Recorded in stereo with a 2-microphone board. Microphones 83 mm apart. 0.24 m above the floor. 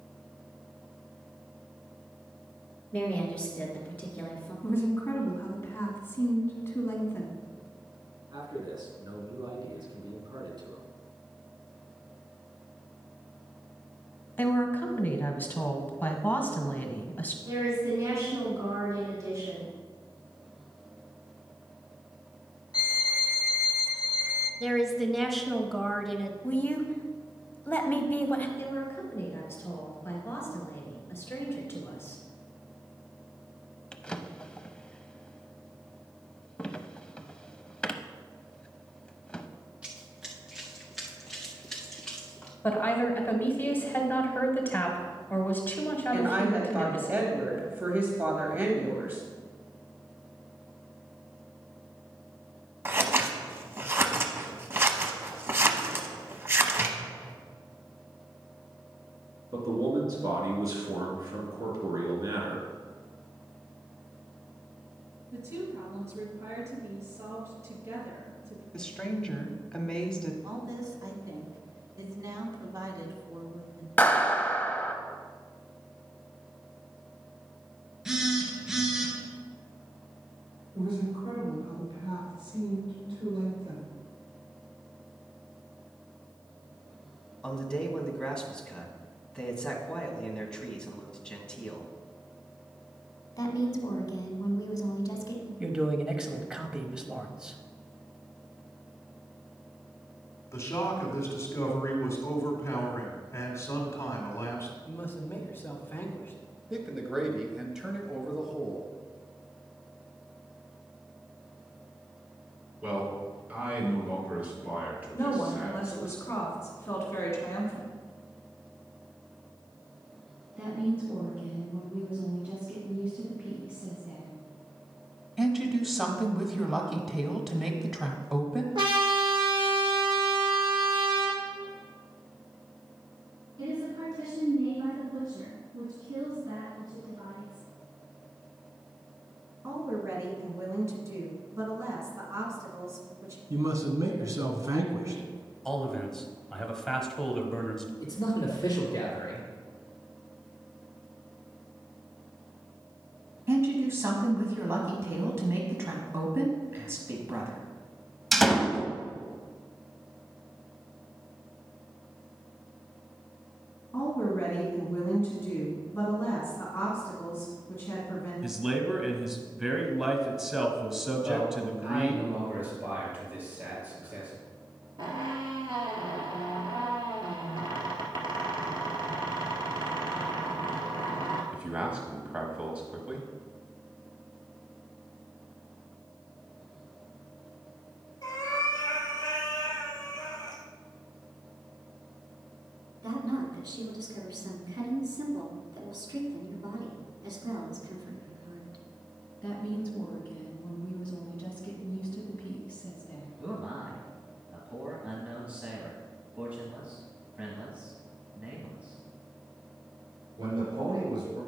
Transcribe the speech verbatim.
Mary understood the particular phone. It was incredible how the path seemed to lengthen. After this, no new ideas can be imparted to him. They were accompanied, I was told, by a Boston lady. A there is the National Guard in addition. There is the National Guard in it. Will you let me be what? They were accompanied, I was told, by a Boston lady, a stranger to us. But either Epimetheus had not heard the tap, or was too much out of humor. And I had thought Edward for his father and yours. But the woman's body was formed from corporeal matter. The two problems required to be solved together. To the stranger, amazed at all this, I think, is now provided for within. It was incredible how the path seemed to lengthen. On the day when the grass was cut, they had sat quietly in their trees amongst genteel. That means Oregon, when we was only just getting... You're doing an excellent copy, Miss Lawrence. The shock of this discovery was overpowering, and some time elapsed. You must have made yourself vanquished. Dip in the gravy and turn it over the whole. Well, I no longer aspire to... No one, unless it was Crofts, felt very triumphant. That means Oregon, when we was only just getting used to the peak, says Dad. Can't you do something with your lucky tail to make the trap open? It is a partition made by the butcher, which kills that which it divides. All were ready and willing to do, but alas, the obstacles which... You must have made yourself vanquished. All events, I have a fast hold of Bernard's... It's not an official gathering. Can't you do something with your lucky tail to make the trap open? Asked Big Brother. All were ready and willing to do, but alas, the obstacles which had prevented... His labor and his very life itself was subject well, to the greed... I no longer aspire to this sad success. If you ask, will the crowd fill us quickly? Doubt not that she will discover some cutting symbol that will strengthen your body as well as comfort your heart. That means war again when we was only just getting used to the peak, says Ed. Who am I? A poor unknown sailor, fortuneless, friendless, nameless. When the pony was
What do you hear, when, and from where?
2.9 s a woman speaking: 15° left (ahead or behind), 3 m
4.6 s a woman speaking: 30° left (ahead or behind), 2 m
8.3 s a man speaking: 60° right (ahead or behind), 3 m
14.4 s a woman speaking: 30° left (ahead or behind), 1.5 m
17.4 s a woman speaking: 50° right (ahead or behind), 2 m
22.7 s a violin: 65° left (ahead or behind), 0.6 m
24.6 s a woman speaking: centre (ahead or behind), 1.0 m
26.4 s a woman speaking: 25° left (ahead or behind), 1.0 m
28.6 s a woman speaking: 30° left (ahead or behind), 3 m
33.9 s a drawer: 10° left (ahead or behind), 0.5 m
39.8 s running footsteps: 15° right (ahead or behind), 2 m; by 42.5 s 10° left (ahead or behind), 4 m
42.6 s a woman speaking: 25° left (ahead or behind), 1.4 m
46.1 s a woman speaking: 25° right (ahead or behind), 1.1 m
52.9 s scissors: 30° right (ahead or behind), 0.8 m
59.5 s a man speaking: 50° right (ahead or behind), 3.5 m
65.3 s a woman speaking: 40° right (ahead or behind), 4 m
68.7 s a woman speaking: 10° left (ahead or behind), 0.9 m
70.4 s a woman speaking: 50° right (ahead or behind), 1.8 m
74.0 s a clap: 25° left (ahead or behind), 0.8 m
78.0 s a phone buzzing: 5° right (ahead or behind), 2 m
80.7 s a woman speaking: 70° right (ahead or behind), 3.5 m
87.4 s a man speaking: 10° left (ahead or behind), 1.6 m
93.4 s a woman speaking: 50° left (ahead or behind), 1.5 m
95.6 s a man speaking: 10° right (ahead or behind), 1.0 m
100.5 s a man speaking: 40° left (ahead or behind), 2.0 m
104.8 s a man speaking: 30° left (ahead or behind), 1.4 m
106.7 s a man speaking: 5° right (ahead or behind), 1.0 m
112.8 s a man speaking: 20° right (ahead or behind), 3.5 m
115.1 s a woman speaking: 35° left (ahead or behind), 2 m
120.6 s a woman speaking: 20° right (ahead or behind), 2.5 m
125.4 s a woman speaking: 5° right (ahead or behind), 1.2 m
128.8 s a trumpet: 75° right (ahead or behind), 3 m
133.6 s a woman speaking: 55° right (ahead or behind), 2.5 m
139.6 s a woman speaking: 40° right (ahead or behind), 2.5 m
143.5 s a man speaking: 45° right (ahead or behind), 1.7 m
145.7 s a man speaking: 5° left (ahead or behind), 1.1 m
148.0 s a man speaking: 45° left (ahead or behind), 1.7 m
153.5 s a woman speaking: 35° right (ahead or behind), 1.4 m
158.3 s a door slam: centre (ahead or behind), 1.0 m
163.9 s a woman speaking: 30° left (ahead or behind), 2 m
168.4 s a man speaking: 5° right (ahead or behind), 1.4 m
171.2 s a man speaking: 25° right (ahead or behind), 4 m
175.0 s a squeak: 80° right, 1.5 m
181.5 s a man speaking: 20° right (ahead or behind), 1.1 m
188.2 s a cat meowing: 50° left (ahead or behind), 2 m
193.0 s a woman speaking: 60° right (ahead or behind), 2.5 m
199.4 s a woman speaking: 20° left (ahead or behind), 2.0 m
203.4 s a man speaking: 20° right (ahead or behind), 1.3 m
210.4 s a man speaking: 70° right (ahead or behind), 4.5 m